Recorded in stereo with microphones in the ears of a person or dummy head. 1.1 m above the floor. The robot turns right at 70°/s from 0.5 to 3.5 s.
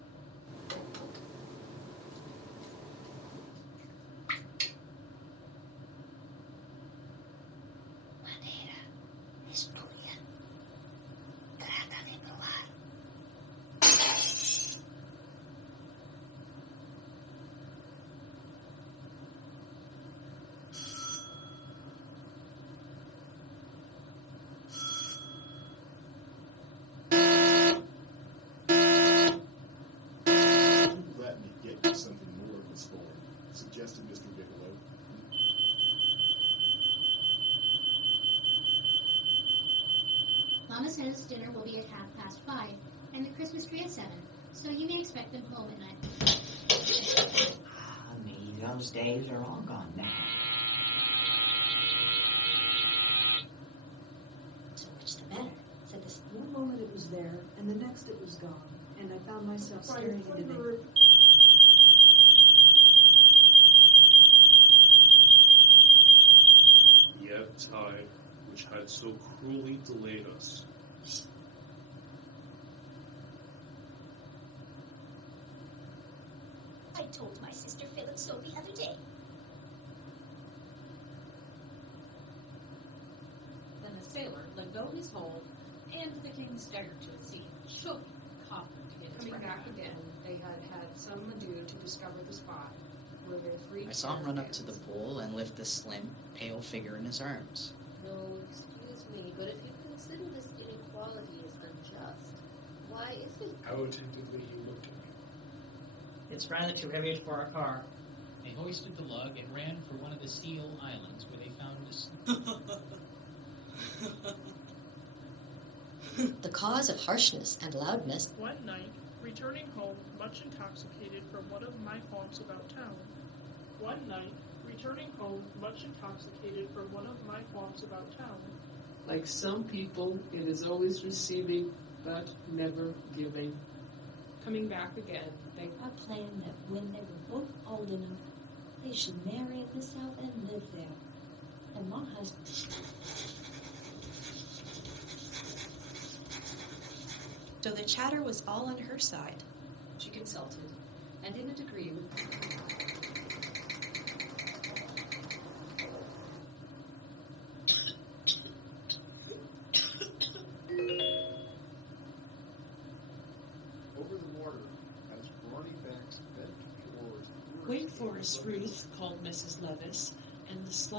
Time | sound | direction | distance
0.7 | a crack | 50° right (ahead or behind) | 2.5 m
4.6 | tapping | 55° right (ahead or behind) | 2 m
8.2 | whispering | 15° right (ahead or behind) | 1.8 m
13.8 | breaking glass | 40° left (ahead or behind) | 0.9 m
20.7 | a bell | 25° left (ahead or behind) | 0.8 m
27.1 | an alarm | 35° right (ahead or behind) | 0.6 m
30.9 | a man speaking | 55° right (ahead or behind) | 1.2 m
35.3 | an alarm | 55° right (ahead or behind) | 2 m
40.7 | a woman speaking | 70° right (ahead or behind) | 1.8 m
46.0 | a zipper | 60° left (ahead or behind) | 2.5 m
47.6 | a man speaking | 40° left (ahead or behind) | 1.9 m
50.0 | a buzzer | 15° right (ahead or behind) | 1.0 m
54.8 | a woman speaking | 25° right (ahead or behind) | 1.5 m
56.3 | a woman speaking | 25° right (ahead or behind) | 2 m
59.6 | a woman speaking | 55° right (ahead or behind) | 2.5 m
61.0 | an alarm | 35° right (ahead or behind) | 1.9 m
67.1 | a man speaking | 60° right (ahead or behind) | 0.6 m
71.0 | cutlery clinking | 25° right (ahead or behind) | 2 m
76.9 | a woman speaking | 85° right | 0.9 m
83.8 | a woman speaking | 35° left (ahead or behind) | 2 m
89.1 | a woman speaking | 50° right (ahead or behind) | 1.8 m
93.9 | a man speaking | 5° right (ahead or behind) | 0.7 m
98.0 | a woman speaking | 20° left (ahead or behind) | 0.8 m
103.6 | a man speaking | 65° left (ahead or behind) | 1.3 m
106.3 | a man speaking | 10° right (ahead or behind) | 0.8 m
108.4 | a man speaking | 30° left (ahead or behind) | 1.0 m
112.3 | laughter | 45° right (ahead or behind) | 0.8 m
116.4 | a woman speaking | 20° right (ahead or behind) | 0.5 m
118.4 | a woman speaking | 50° left (ahead or behind) | 0.5 m
123.8 | a woman speaking | 40° left (ahead or behind) | 1.7 m
129.1 | a woman speaking | 60° left (ahead or behind) | 1.8 m
134.4 | a woman speaking | 30° left (ahead or behind) | 0.7 m
135.8 | a woman speaking | 35° right (ahead or behind) | 1.4 m
142.4 | writing | 55° right (ahead or behind) | 2 m
147.6 | a woman speaking | 50° right (ahead or behind) | 0.6 m
150.0 | a woman speaking | 60° right (ahead or behind) | 2 m
152.1 | typing on a keyboard | 25° right (ahead or behind) | 2.0 m
157.7 | a cough | 10° left (ahead or behind) | 1.0 m
160.7 | a ringtone | 60° left (ahead or behind) | 0.7 m
163.9 | a man speaking | 45° left (ahead or behind) | 0.7 m
167.7 | a woman speaking | 35° left (ahead or behind) | 0.7 m